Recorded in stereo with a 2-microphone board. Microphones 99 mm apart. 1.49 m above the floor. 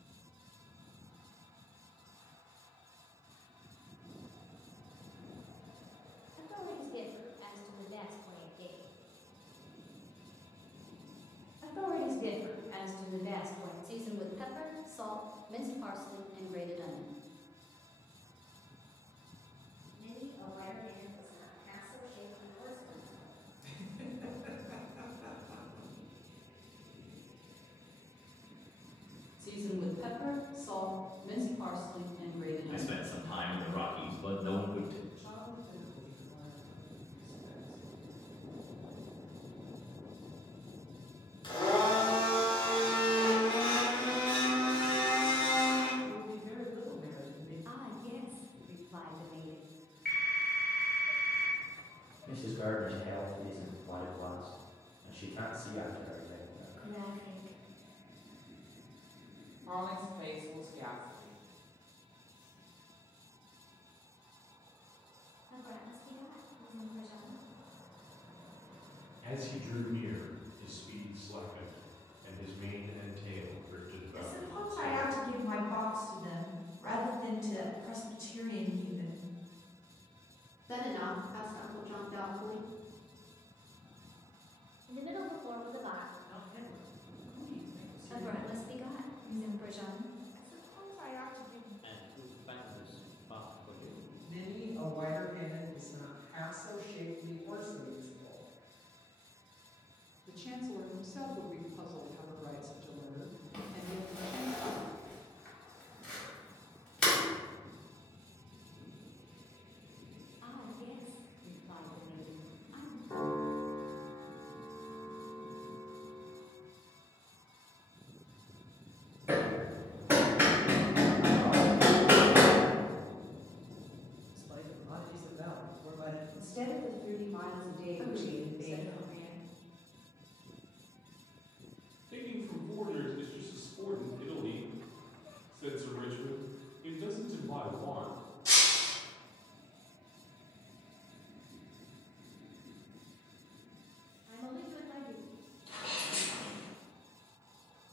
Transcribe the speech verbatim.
Authorities differ as to the next planned date. Authorities differ as to the next planned. Season with pepper, salt, minced parsley, and grated onion. Many a white man was not castle-shaped horseman. Season with pepper, salt, minced parsley, and grated onion. I spent some time in the Rockies, but no one would. Missus Gardner's health isn't what it was, and she can't see after everything. Nothing. Marley's face was ghastly. As he drew near, his speed slackened, and his mane and tail drifted about. I suppose I have to give my box to them, rather than to a Presbyterian heathen. Then enough, asked Uncle John doubtfully. In the middle of the floor was a box. A brat must be God, reasoned Bergeron. I suppose I ought to give. And who found this box for you? Many a whiter head is not half so shapely or so useful. The Chancellor himself would be puzzled how to write such a letter, and yet the Chancellor. Instead of the thirty miles a day, which he said for man. Taking from foreigners is just a sport in Italy, said Sir Richard. It doesn't imply want. I'm only doing my duty.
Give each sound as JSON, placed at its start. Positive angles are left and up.
{"t": 6.4, "sound": "a woman speaking", "side_deg": 45, "distance_m": 0.6}
{"t": 11.6, "sound": "a woman speaking", "side_deg": 25, "distance_m": 0.8}
{"t": 13.8, "sound": "a woman speaking", "side_deg": -5, "distance_m": 0.8}
{"t": 19.9, "sound": "a woman speaking", "side_deg": 65, "distance_m": 0.9}
{"t": 23.6, "sound": "a giggle", "side_deg": -5, "distance_m": 1.3}
{"t": 29.4, "sound": "a woman speaking", "side_deg": 45, "distance_m": 1.2}
{"t": 32.7, "sound": "a man speaking", "side_deg": 75, "distance_m": 1.2}
{"t": 35.1, "sound": "a man speaking", "side_deg": 80, "distance_m": 2.0}
{"t": 41.4, "sound": "a blender", "side_deg": 55, "distance_m": 1.1}
{"t": 46.0, "sound": "a woman speaking", "side_deg": 20, "distance_m": 1.2}
{"t": 47.6, "sound": "a woman speaking", "side_deg": -20, "distance_m": 0.6}
{"t": 50.0, "sound": "a phone ringing", "side_deg": 0, "distance_m": 1.6}
{"t": 52.3, "sound": "a man speaking", "side_deg": 75, "distance_m": 1.4}
{"t": 56.8, "sound": "a woman speaking", "side_deg": 80, "distance_m": 2.0}
{"t": 59.7, "sound": "a woman speaking", "side_deg": -50, "distance_m": 0.9}
{"t": 65.5, "sound": "a woman speaking", "side_deg": 70, "distance_m": 1.5}
{"t": 69.2, "sound": "a man speaking", "side_deg": -75, "distance_m": 1.2}
{"t": 74.2, "sound": "a woman speaking", "side_deg": 30, "distance_m": 1.7}
{"t": 80.7, "sound": "a woman speaking", "side_deg": 35, "distance_m": 0.8}
{"t": 84.9, "sound": "a woman speaking", "side_deg": -80, "distance_m": 0.6}
{"t": 86.2, "sound": "a man speaking", "side_deg": 40, "distance_m": 1.3}
{"t": 88.1, "sound": "a woman speaking", "side_deg": -5, "distance_m": 0.7}
{"t": 90.3, "sound": "a woman speaking", "side_deg": 15, "distance_m": 0.7}
{"t": 91.8, "sound": "a man speaking", "side_deg": 65, "distance_m": 0.5}
{"t": 94.2, "sound": "a woman speaking", "side_deg": 55, "distance_m": 1.9}
{"t": 100.3, "sound": "a woman speaking", "side_deg": 5, "distance_m": 0.6}
{"t": 103.5, "sound": "crumpling", "side_deg": 5, "distance_m": 1.6}
{"t": 110.4, "sound": "a woman speaking", "side_deg": 60, "distance_m": 0.6}
{"t": 113.1, "sound": "a piano", "side_deg": 50, "distance_m": 1.2}
{"t": 119.3, "sound": "hammering", "side_deg": -20, "distance_m": 0.5}
{"t": 124.3, "sound": "a man speaking", "side_deg": -40, "distance_m": 0.7}
{"t": 126.3, "sound": "a woman speaking", "side_deg": 55, "distance_m": 1.7}
{"t": 128.0, "sound": "a woman speaking", "side_deg": 30, "distance_m": 0.7}
{"t": 132.1, "sound": "a man speaking", "side_deg": 70, "distance_m": 1.4}
{"t": 138.4, "sound": "breaking glass", "side_deg": 35, "distance_m": 1.2}
{"t": 144.3, "sound": "a woman speaking", "side_deg": -40, "distance_m": 0.6}
{"t": 145.7, "sound": "a sneeze", "side_deg": 65, "distance_m": 1.1}